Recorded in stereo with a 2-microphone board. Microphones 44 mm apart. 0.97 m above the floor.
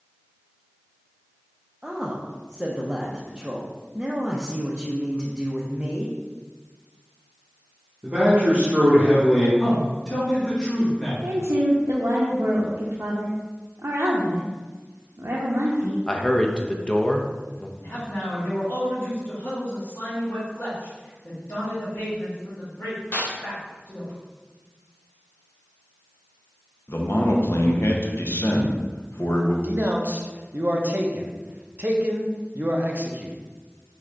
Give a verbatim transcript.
"Ah," said the lad to the Troll, "now I see what you mean to do with me." The Badger strode heavily in. "Oh, tell me the truth now." "Into the wide world, your father, or out of it, wherever might be." I hurried to the door. In half an hour, they were all reduced to puddles of slimy wet flesh that dotted the pavement from the great back field. The monoplane had to descend, for it was... "Enough! You are taken. Taken, you are executed."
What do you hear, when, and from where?
1.8 s a man speaking: 20° right (ahead or behind), 0.5 m
8.0 s a man speaking: 30° right (ahead or behind), 1.0 m
9.6 s a man speaking: 15° left (ahead or behind), 1.9 m
11.2 s a woman speaking: 65° right (ahead or behind), 0.6 m
16.1 s a man speaking: 20° left (ahead or behind), 0.5 m
17.8 s a man speaking: 60° left (ahead or behind), 1.7 m
23.1 s a snare drum: 55° left (ahead or behind), 1.5 m
26.9 s a man speaking: 65° left (ahead or behind), 0.7 m
29.6 s a man speaking: 40° right (ahead or behind), 0.5 m